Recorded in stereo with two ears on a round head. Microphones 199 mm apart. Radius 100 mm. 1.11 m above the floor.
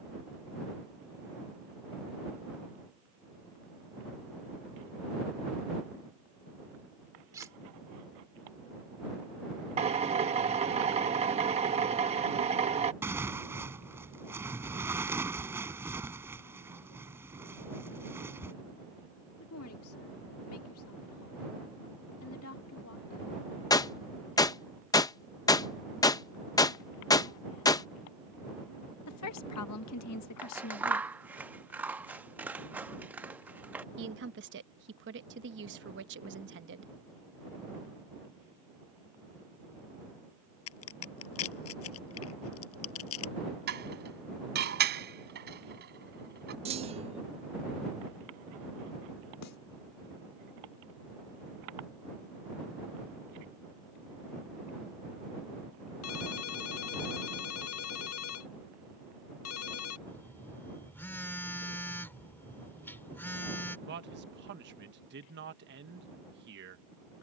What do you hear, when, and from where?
7.3 s cutlery clinking: 15° right (ahead or behind)
9.8 s a drill: 30° right (ahead or behind)
13.0 s tearing paper: 10° right (ahead or behind)
19.4 s a woman speaking: 70° left (ahead or behind)
23.7 s a gunshot: 15° left (ahead or behind)
29.1 s a woman speaking: 80° left
30.4 s scissors: 10° right (ahead or behind)
34.0 s a woman speaking: 55° right (ahead or behind)
40.7 s a crack: 70° left (ahead or behind)
43.7 s dishes clattering: 45° right (ahead or behind)
46.6 s a clunk: 25° right (ahead or behind)
49.4 s a snare drum: 85° left
56.0 s a ringtone: 75° left (ahead or behind)
60.1 s a phone buzzing: 10° left (ahead or behind)
63.9 s a man speaking: 50° right (ahead or behind)